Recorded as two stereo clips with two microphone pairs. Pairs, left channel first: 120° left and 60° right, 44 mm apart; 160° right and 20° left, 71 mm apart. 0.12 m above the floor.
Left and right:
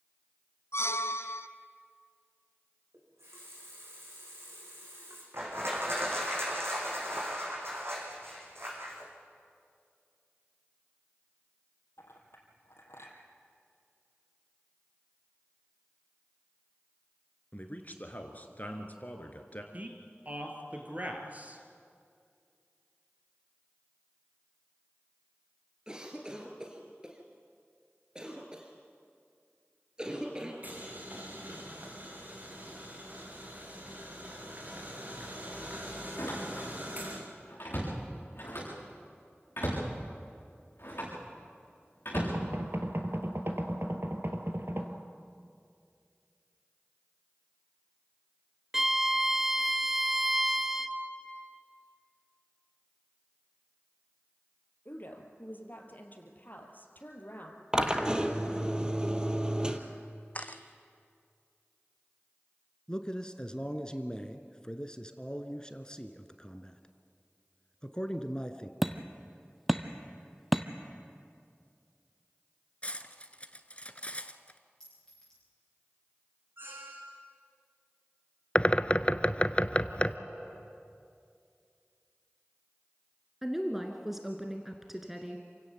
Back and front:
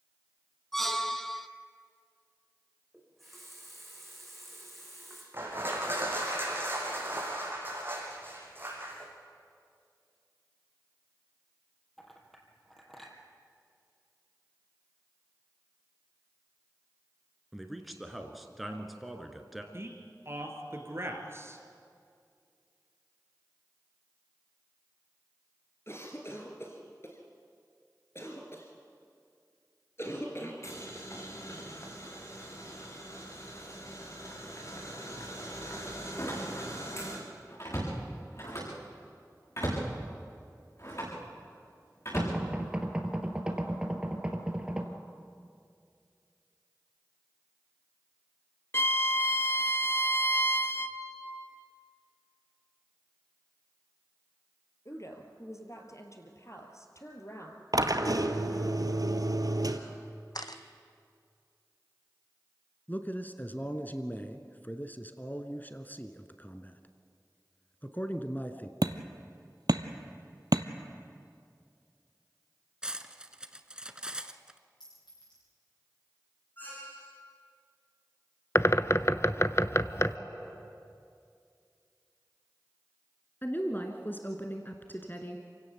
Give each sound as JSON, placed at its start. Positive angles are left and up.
{"t": 0.7, "sound": "a squeak", "azimuth_deg": 110, "distance_m": 0.8}
{"t": 2.9, "sound": "a running tap", "azimuth_deg": -70, "distance_m": 5.5}
{"t": 5.3, "sound": "crushing", "azimuth_deg": -40, "distance_m": 5.0}
{"t": 12.0, "sound": "a clink", "azimuth_deg": 115, "distance_m": 3.0}
{"t": 17.5, "sound": "a man speaking", "azimuth_deg": 110, "distance_m": 1.8}
{"t": 19.7, "sound": "a man speaking", "azimuth_deg": -20, "distance_m": 2.5}
{"t": 25.9, "sound": "a cough", "azimuth_deg": -125, "distance_m": 2.5}
{"t": 30.6, "sound": "boiling", "azimuth_deg": -115, "distance_m": 5.5}
{"t": 36.2, "sound": "a door slam", "azimuth_deg": 155, "distance_m": 8.0}
{"t": 42.2, "sound": "knocking", "azimuth_deg": -55, "distance_m": 1.9}
{"t": 48.7, "sound": "a violin", "azimuth_deg": -130, "distance_m": 0.7}
{"t": 54.9, "sound": "a woman speaking", "azimuth_deg": 165, "distance_m": 3.0}
{"t": 57.7, "sound": "a drill", "azimuth_deg": 10, "distance_m": 1.3}
{"t": 60.4, "sound": "a camera shutter", "azimuth_deg": 180, "distance_m": 1.3}
{"t": 62.9, "sound": "a man speaking", "azimuth_deg": 175, "distance_m": 1.1}
{"t": 68.8, "sound": "hammering", "azimuth_deg": 25, "distance_m": 0.9}
{"t": 72.8, "sound": "cutlery clinking", "azimuth_deg": 85, "distance_m": 0.9}
{"t": 74.8, "sound": "a clink", "azimuth_deg": -160, "distance_m": 9.5}
{"t": 76.6, "sound": "a squeak", "azimuth_deg": -95, "distance_m": 4.0}
{"t": 78.5, "sound": "a bird", "azimuth_deg": 180, "distance_m": 0.5}
{"t": 83.4, "sound": "a woman speaking", "azimuth_deg": -135, "distance_m": 1.4}